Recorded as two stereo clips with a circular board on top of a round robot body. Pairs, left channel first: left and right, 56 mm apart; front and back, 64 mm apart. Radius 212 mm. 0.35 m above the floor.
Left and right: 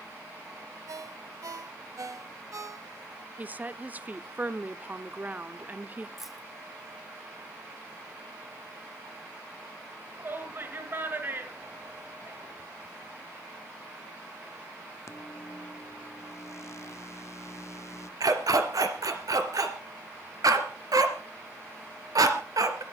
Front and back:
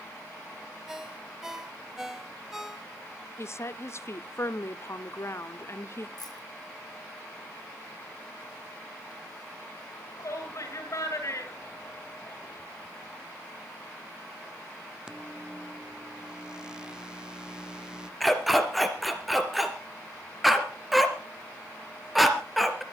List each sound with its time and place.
0.9 s a ringtone: 95° right, 2.5 m
3.4 s a woman speaking: 35° right, 1.5 m
6.2 s keys jangling: 5° right, 4 m
10.2 s a shout: 40° right, 8 m
15.1 s a microwave: 105° left, 1.3 m
18.2 s a dog barking: 90° right, 2.5 m